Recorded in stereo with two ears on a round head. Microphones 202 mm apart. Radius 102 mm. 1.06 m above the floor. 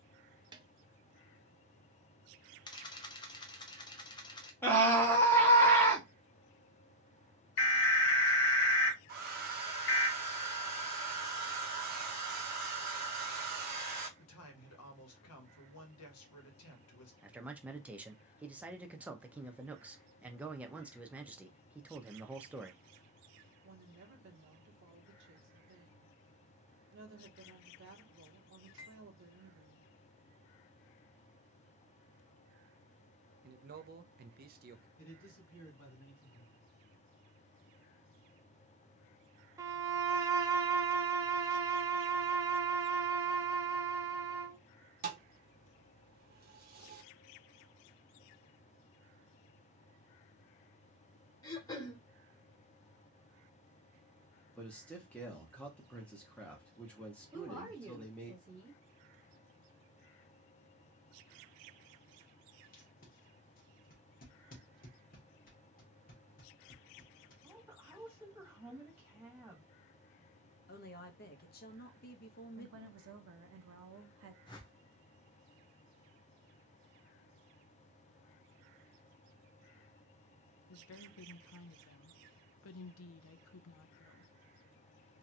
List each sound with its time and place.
0.5 s a snare drum: 20° right (ahead or behind), 0.6 m
2.7 s a camera shutter: 20° left (ahead or behind), 0.7 m
4.6 s a scream: 10° left (ahead or behind), 1.3 m
7.6 s an alarm: 55° left (ahead or behind), 2.0 m
9.1 s a hair dryer: 40° right (ahead or behind), 0.9 m
14.2 s a man speaking: 70° left (ahead or behind), 1.1 m
17.2 s a man speaking: 5° right (ahead or behind), 0.7 m
23.6 s a woman speaking: 55° right (ahead or behind), 1.2 m
28.8 s cutlery clinking: 70° left (ahead or behind), 1.7 m
33.4 s a man speaking: 40° right (ahead or behind), 0.6 m
35.0 s a man speaking: 55° left (ahead or behind), 2 m
39.6 s a violin: 15° right (ahead or behind), 0.7 m
45.0 s a thud: 40° right (ahead or behind), 0.8 m
51.4 s throat clearing: 15° left (ahead or behind), 0.9 m
54.6 s a man speaking: 5° left (ahead or behind), 0.9 m
57.3 s a woman speaking: 20° right (ahead or behind), 1.6 m
62.7 s tape being pulled: 35° left (ahead or behind), 1.2 m
67.4 s a woman speaking: 10° right (ahead or behind), 1.9 m
70.7 s a woman speaking: 40° left (ahead or behind), 0.8 m
72.6 s a woman speaking: 65° right (ahead or behind), 0.9 m
74.5 s a whoosh: 20° left (ahead or behind), 0.7 m
80.7 s a woman speaking: 60° left (ahead or behind), 0.5 m